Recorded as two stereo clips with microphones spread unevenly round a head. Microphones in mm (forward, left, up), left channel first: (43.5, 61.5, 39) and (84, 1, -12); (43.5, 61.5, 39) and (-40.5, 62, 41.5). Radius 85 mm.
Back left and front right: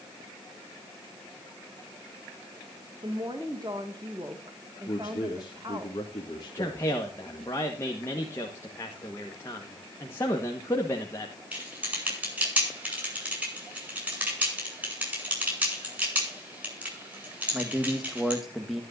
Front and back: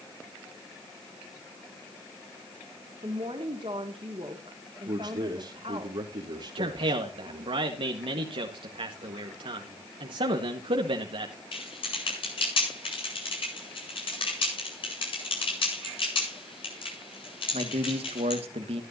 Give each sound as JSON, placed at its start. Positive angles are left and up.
{"t": 3.0, "sound": "a woman speaking", "azimuth_deg": -125, "distance_m": 1.9}
{"t": 4.9, "sound": "a man speaking", "azimuth_deg": 155, "distance_m": 1.8}
{"t": 6.5, "sound": "a man speaking", "azimuth_deg": 170, "distance_m": 1.2}
{"t": 11.5, "sound": "typing on a keyboard", "azimuth_deg": 15, "distance_m": 8.5}
{"t": 17.5, "sound": "a man speaking", "azimuth_deg": -160, "distance_m": 1.4}